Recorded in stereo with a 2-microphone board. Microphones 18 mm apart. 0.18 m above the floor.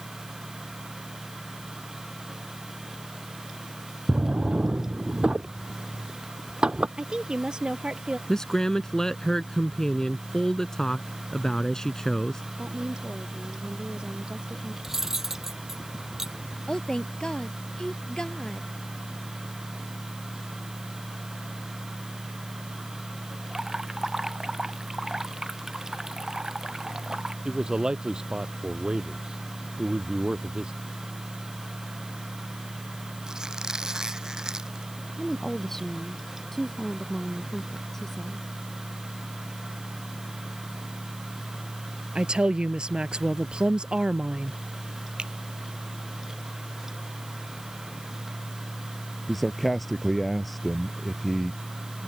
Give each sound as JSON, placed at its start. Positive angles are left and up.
{"t": 4.1, "sound": "a drawer", "side_deg": -60}
{"t": 7.0, "sound": "a woman speaking", "side_deg": -60}
{"t": 8.3, "sound": "a man speaking", "side_deg": 30}
{"t": 12.6, "sound": "a woman speaking", "side_deg": -80}
{"t": 14.8, "sound": "cutlery clinking", "side_deg": -25}
{"t": 16.7, "sound": "a woman speaking", "side_deg": 50}
{"t": 23.5, "sound": "dripping", "side_deg": -25}
{"t": 27.4, "sound": "a man speaking", "side_deg": -50}
{"t": 33.3, "sound": "a squeak", "side_deg": -45}
{"t": 35.2, "sound": "a woman speaking", "side_deg": 20}
{"t": 42.1, "sound": "a woman speaking", "side_deg": -70}
{"t": 45.2, "sound": "a finger snap", "side_deg": -75}
{"t": 49.3, "sound": "a man speaking", "side_deg": 5}